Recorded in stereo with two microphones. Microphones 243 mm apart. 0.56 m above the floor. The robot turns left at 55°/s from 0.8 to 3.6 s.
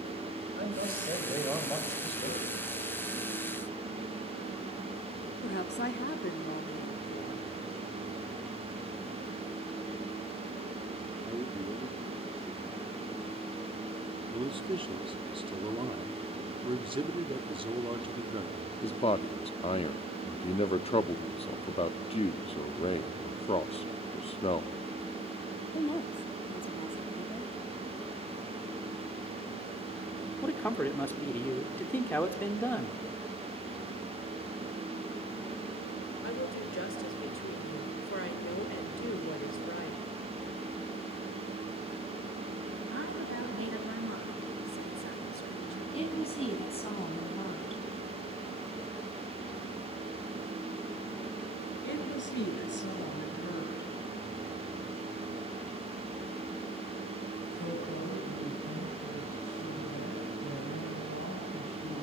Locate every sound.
0.6 s a man speaking: 135° right, 3.5 m; by 2.5 s 130° left, 3.5 m
5.4 s a woman speaking: 45° left (ahead or behind), 1.0 m
11.2 s a man speaking: 20° right (ahead or behind), 1.3 m
14.3 s a man speaking: 20° right (ahead or behind), 1.0 m
18.8 s a man speaking: 25° left (ahead or behind), 0.6 m
25.7 s a woman speaking: 20° left (ahead or behind), 0.9 m
30.4 s a man speaking: 10° left (ahead or behind), 1.5 m
36.2 s a woman speaking: 55° left (ahead or behind), 2 m
42.9 s a woman speaking: 65° right (ahead or behind), 5 m
45.9 s a woman speaking: 25° left (ahead or behind), 4 m
51.8 s a woman speaking: 45° left (ahead or behind), 6.5 m
57.5 s a man speaking: 75° left (ahead or behind), 4.5 m